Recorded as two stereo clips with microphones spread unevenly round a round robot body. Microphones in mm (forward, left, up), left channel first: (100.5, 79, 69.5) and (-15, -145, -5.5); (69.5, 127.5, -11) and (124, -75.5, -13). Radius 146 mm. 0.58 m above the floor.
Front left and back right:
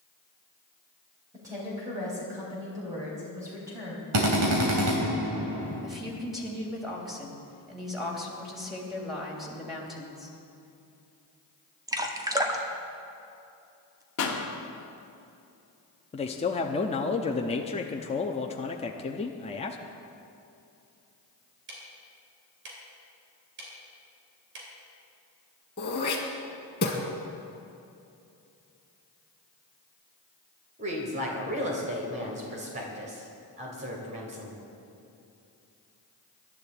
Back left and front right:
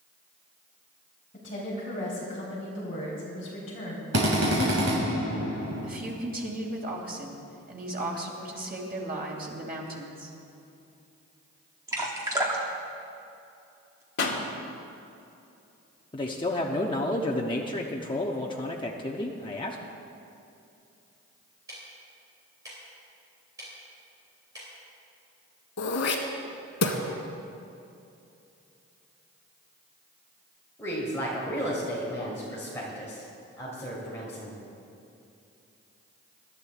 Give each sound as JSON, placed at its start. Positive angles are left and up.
{"t": 1.3, "sound": "a woman speaking", "azimuth_deg": 170, "distance_m": 3.5}
{"t": 4.1, "sound": "a drill", "azimuth_deg": -110, "distance_m": 3.0}
{"t": 5.8, "sound": "a woman speaking", "azimuth_deg": -35, "distance_m": 3.0}
{"t": 11.9, "sound": "dripping", "azimuth_deg": -135, "distance_m": 1.0}
{"t": 14.2, "sound": "a pop", "azimuth_deg": 110, "distance_m": 1.5}
{"t": 16.1, "sound": "a man speaking", "azimuth_deg": 135, "distance_m": 0.7}
{"t": 21.7, "sound": "ticking", "azimuth_deg": -150, "distance_m": 3.0}
{"t": 25.8, "sound": "throat clearing", "azimuth_deg": 115, "distance_m": 1.3}
{"t": 30.8, "sound": "a woman speaking", "azimuth_deg": -175, "distance_m": 2.5}